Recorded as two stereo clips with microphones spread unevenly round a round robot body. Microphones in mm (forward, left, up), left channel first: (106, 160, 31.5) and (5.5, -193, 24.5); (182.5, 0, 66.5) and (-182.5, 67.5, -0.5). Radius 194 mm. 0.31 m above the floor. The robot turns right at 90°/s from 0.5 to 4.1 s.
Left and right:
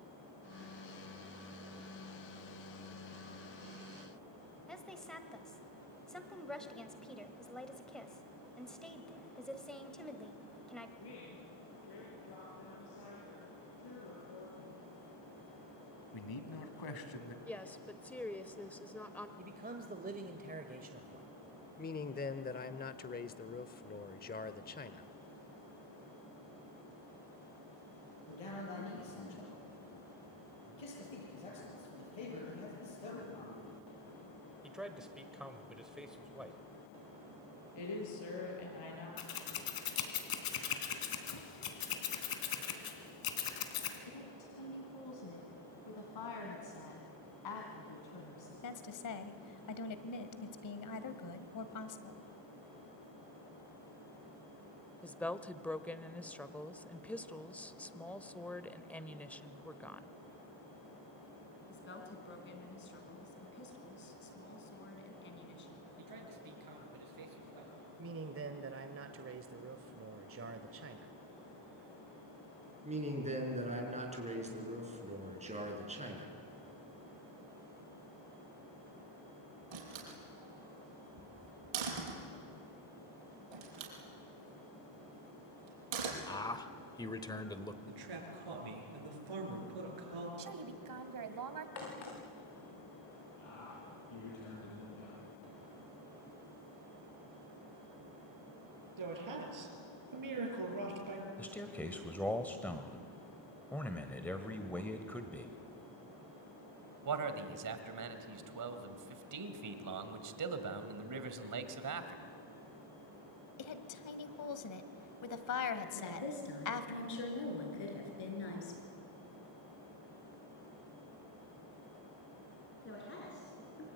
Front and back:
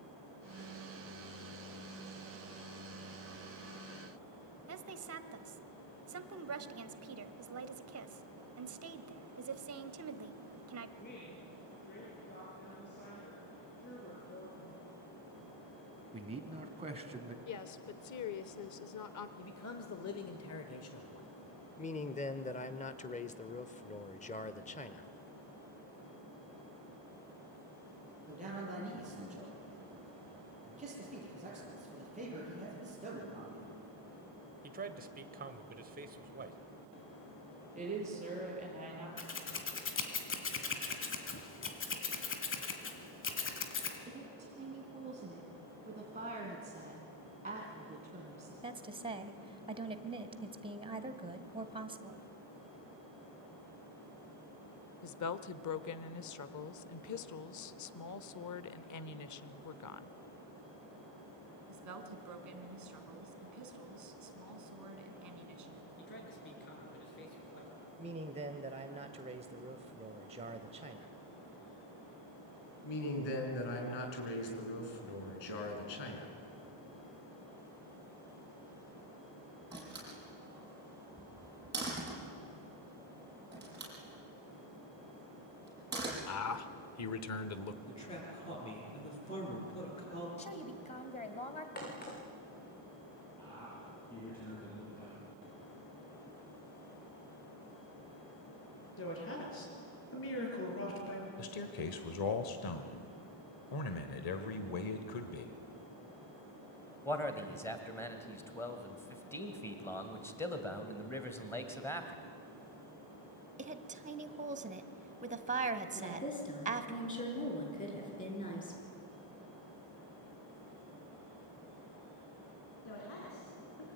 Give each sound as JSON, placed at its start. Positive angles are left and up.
{"t": 4.7, "sound": "a woman speaking", "azimuth_deg": 165, "distance_m": 1.5}
{"t": 11.0, "sound": "a woman speaking", "azimuth_deg": 55, "distance_m": 6.0}
{"t": 16.1, "sound": "a man speaking", "azimuth_deg": 100, "distance_m": 2.0}
{"t": 17.4, "sound": "a woman speaking", "azimuth_deg": -10, "distance_m": 1.0}
{"t": 19.4, "sound": "a man speaking", "azimuth_deg": -55, "distance_m": 1.4}
{"t": 21.8, "sound": "a man speaking", "azimuth_deg": 60, "distance_m": 0.9}
{"t": 28.3, "sound": "a man speaking", "azimuth_deg": 100, "distance_m": 7.5}
{"t": 34.6, "sound": "a man speaking", "azimuth_deg": 170, "distance_m": 1.5}
{"t": 37.7, "sound": "a woman speaking", "azimuth_deg": 100, "distance_m": 8.5}
{"t": 39.2, "sound": "scissors", "azimuth_deg": 50, "distance_m": 3.0}
{"t": 44.1, "sound": "a woman speaking", "azimuth_deg": 100, "distance_m": 3.0}
{"t": 48.6, "sound": "a woman speaking", "azimuth_deg": 105, "distance_m": 1.7}
{"t": 55.0, "sound": "a woman speaking", "azimuth_deg": -10, "distance_m": 1.0}
{"t": 61.7, "sound": "a woman speaking", "azimuth_deg": 135, "distance_m": 3.5}
{"t": 66.0, "sound": "a man speaking", "azimuth_deg": -75, "distance_m": 6.0}
{"t": 68.0, "sound": "a man speaking", "azimuth_deg": -140, "distance_m": 1.1}
{"t": 72.8, "sound": "a man speaking", "azimuth_deg": -35, "distance_m": 5.5}
{"t": 79.7, "sound": "a door slam", "azimuth_deg": -110, "distance_m": 5.5}
{"t": 86.3, "sound": "a man speaking", "azimuth_deg": 0, "distance_m": 1.4}
{"t": 87.9, "sound": "a man speaking", "azimuth_deg": -85, "distance_m": 7.0}
{"t": 90.4, "sound": "a woman speaking", "azimuth_deg": -90, "distance_m": 2.5}
{"t": 91.8, "sound": "a crack", "azimuth_deg": 55, "distance_m": 8.0}
{"t": 93.4, "sound": "a man speaking", "azimuth_deg": 75, "distance_m": 8.0}
{"t": 99.0, "sound": "a woman speaking", "azimuth_deg": -70, "distance_m": 6.5}
{"t": 101.4, "sound": "a man speaking", "azimuth_deg": -10, "distance_m": 1.6}
{"t": 107.0, "sound": "a man speaking", "azimuth_deg": -100, "distance_m": 2.5}
{"t": 113.6, "sound": "a woman speaking", "azimuth_deg": 110, "distance_m": 1.6}
{"t": 116.0, "sound": "a woman speaking", "azimuth_deg": 60, "distance_m": 6.5}
{"t": 122.8, "sound": "a woman speaking", "azimuth_deg": 15, "distance_m": 5.0}